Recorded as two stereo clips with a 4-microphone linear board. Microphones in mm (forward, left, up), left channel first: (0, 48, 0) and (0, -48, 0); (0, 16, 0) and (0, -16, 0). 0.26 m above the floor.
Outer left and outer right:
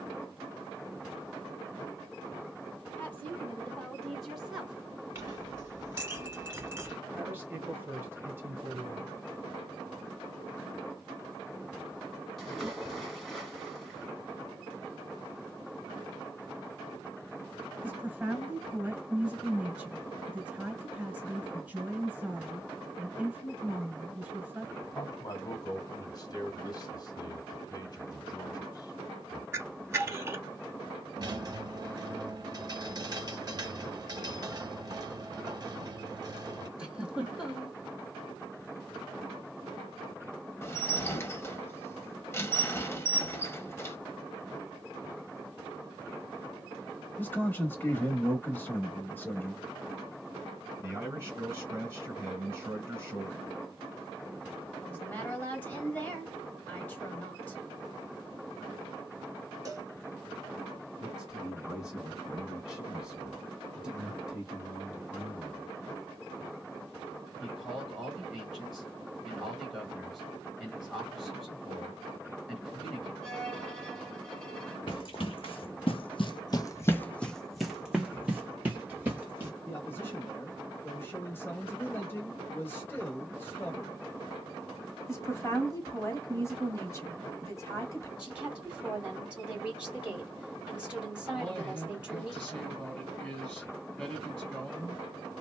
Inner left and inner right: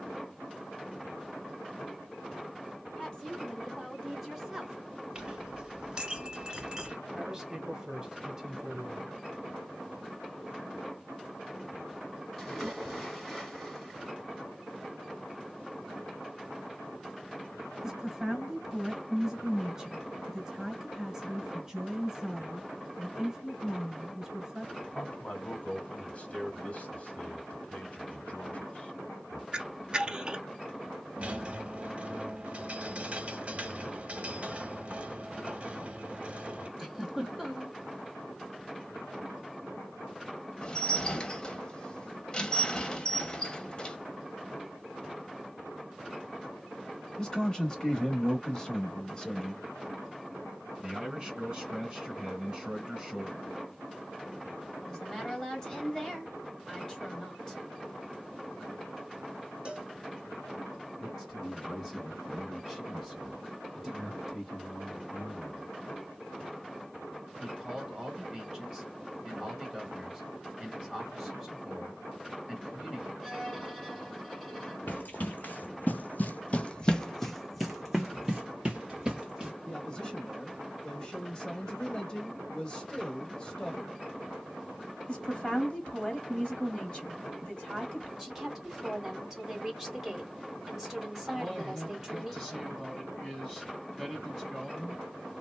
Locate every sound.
2.9 s a woman speaking: 20° left (ahead or behind), 2 m; by 4.8 s 10° right (ahead or behind), 1.8 m
5.2 s a clink: 25° right (ahead or behind), 1.9 m
7.1 s a man speaking: 20° right (ahead or behind), 1.2 m
12.4 s a splash: 5° left (ahead or behind), 1.5 m
17.8 s a woman speaking: 15° right (ahead or behind), 1.6 m
24.8 s a man speaking: 45° left (ahead or behind), 1.5 m
29.5 s a camera shutter: 30° right (ahead or behind), 0.6 m
31.1 s a squeak: 45° right (ahead or behind), 0.7 m
36.8 s a giggle: 10° right (ahead or behind), 1.7 m
40.6 s dishes clattering: 25° left (ahead or behind), 0.6 m
47.2 s a man speaking: 20° left (ahead or behind), 0.9 m
50.8 s a man speaking: 25° right (ahead or behind), 2 m
54.8 s a woman speaking: 20° left (ahead or behind), 1.6 m
59.6 s a cowbell: 35° right (ahead or behind), 1.9 m
61.0 s a man speaking: 10° right (ahead or behind), 2.5 m
67.4 s a man speaking: centre (ahead or behind), 1.5 m
73.2 s a violin: 10° left (ahead or behind), 1.8 m
74.9 s running footsteps: 60° left (ahead or behind), 1.0 m; by 79.5 s 20° right (ahead or behind), 1.7 m
79.7 s a man speaking: 25° left (ahead or behind), 1.1 m
85.1 s a woman speaking: 30° left (ahead or behind), 1.4 m
88.2 s a woman speaking: 10° right (ahead or behind), 2 m
91.3 s a man speaking: 5° left (ahead or behind), 2.5 m